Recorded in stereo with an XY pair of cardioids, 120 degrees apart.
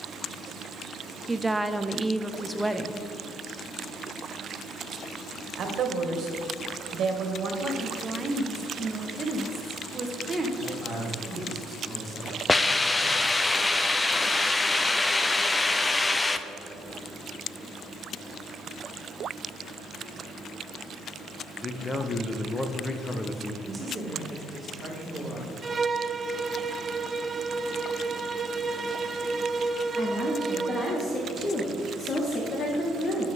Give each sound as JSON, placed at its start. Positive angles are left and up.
{"t": 1.3, "sound": "a woman speaking", "azimuth_deg": -10, "distance_m": 0.7}
{"t": 5.6, "sound": "a woman speaking", "azimuth_deg": -50, "distance_m": 2.0}
{"t": 7.6, "sound": "a woman speaking", "azimuth_deg": -15, "distance_m": 1.6}
{"t": 10.6, "sound": "a man speaking", "azimuth_deg": -25, "distance_m": 4.0}
{"t": 12.5, "sound": "a hiss", "azimuth_deg": 20, "distance_m": 0.6}
{"t": 21.6, "sound": "a man speaking", "azimuth_deg": 25, "distance_m": 1.1}
{"t": 23.6, "sound": "a woman speaking", "azimuth_deg": 0, "distance_m": 3.5}
{"t": 25.6, "sound": "a violin", "azimuth_deg": -25, "distance_m": 0.6}
{"t": 30.0, "sound": "a woman speaking", "azimuth_deg": 35, "distance_m": 1.7}